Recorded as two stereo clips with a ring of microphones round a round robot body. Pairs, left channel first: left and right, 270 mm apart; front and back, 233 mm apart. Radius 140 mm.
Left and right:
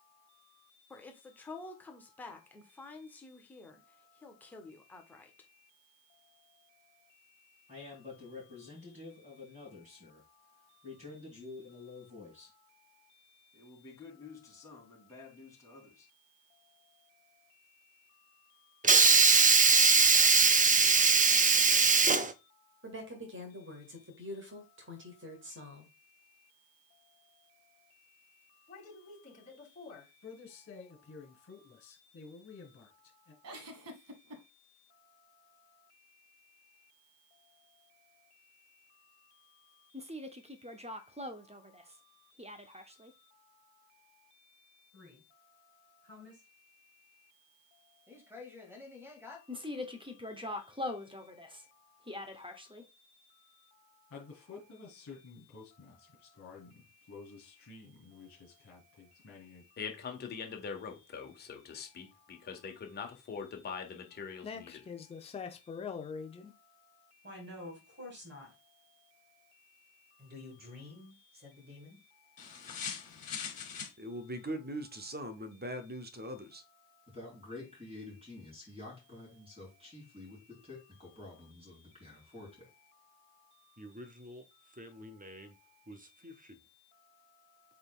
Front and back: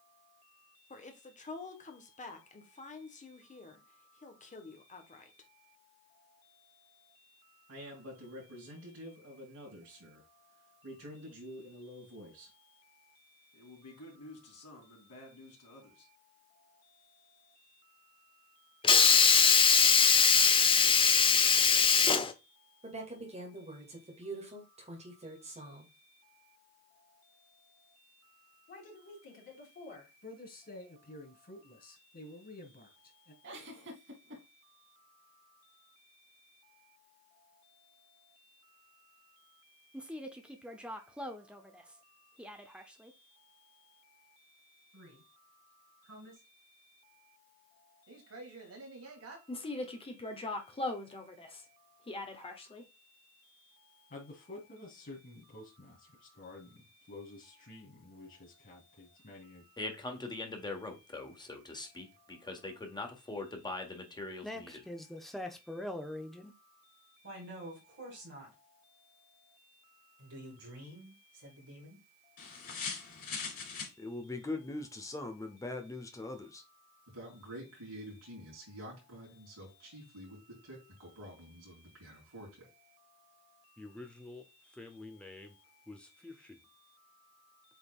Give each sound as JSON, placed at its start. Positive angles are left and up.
{"t": 0.9, "sound": "a woman speaking", "azimuth_deg": 10, "distance_m": 1.4}
{"t": 7.7, "sound": "a man speaking", "azimuth_deg": -155, "distance_m": 3.5}
{"t": 13.5, "sound": "a man speaking", "azimuth_deg": 10, "distance_m": 3.0}
{"t": 18.8, "sound": "a hiss", "azimuth_deg": -50, "distance_m": 0.6}
{"t": 22.8, "sound": "a woman speaking", "azimuth_deg": -120, "distance_m": 2.0}
{"t": 28.7, "sound": "a woman speaking", "azimuth_deg": 25, "distance_m": 3.5}
{"t": 30.2, "sound": "a man speaking", "azimuth_deg": 45, "distance_m": 3.0}
{"t": 33.4, "sound": "a giggle", "azimuth_deg": -130, "distance_m": 1.0}
{"t": 39.9, "sound": "a woman speaking", "azimuth_deg": -100, "distance_m": 0.8}
{"t": 44.9, "sound": "a woman speaking", "azimuth_deg": -140, "distance_m": 4.5}
{"t": 48.1, "sound": "a man speaking", "azimuth_deg": -170, "distance_m": 2.5}
{"t": 49.5, "sound": "a woman speaking", "azimuth_deg": -40, "distance_m": 1.3}
{"t": 54.1, "sound": "a man speaking", "azimuth_deg": 50, "distance_m": 3.0}
{"t": 59.8, "sound": "a man speaking", "azimuth_deg": 60, "distance_m": 1.8}
{"t": 64.4, "sound": "a man speaking", "azimuth_deg": 85, "distance_m": 0.8}
{"t": 67.2, "sound": "a woman speaking", "azimuth_deg": -135, "distance_m": 3.5}
{"t": 70.2, "sound": "a man speaking", "azimuth_deg": -145, "distance_m": 4.5}
{"t": 72.4, "sound": "a bird", "azimuth_deg": 25, "distance_m": 3.5}
{"t": 74.0, "sound": "a man speaking", "azimuth_deg": -70, "distance_m": 0.9}
{"t": 77.1, "sound": "a man speaking", "azimuth_deg": -160, "distance_m": 4.0}
{"t": 83.8, "sound": "a man speaking", "azimuth_deg": -80, "distance_m": 0.9}